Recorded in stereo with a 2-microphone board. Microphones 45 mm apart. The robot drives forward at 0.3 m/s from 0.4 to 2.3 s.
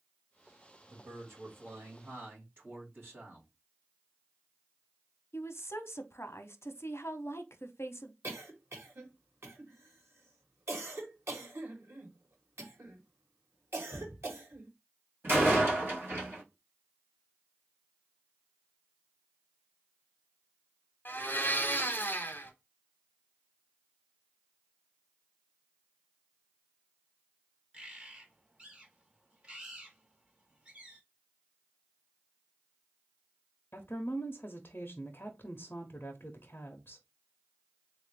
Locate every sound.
0.9 s a man speaking: 65° right (ahead or behind), 1.8 m; by 3.5 s 55° right (ahead or behind), 2.0 m
5.3 s a woman speaking: 75° left (ahead or behind), 0.6 m
8.2 s a cough: 80° right, 1.2 m
15.2 s a door slam: 55° right (ahead or behind), 2 m
21.1 s a blender: 45° left (ahead or behind), 0.9 m
27.7 s a bird: 25° right (ahead or behind), 1.1 m
33.7 s a woman speaking: 60° left (ahead or behind), 0.6 m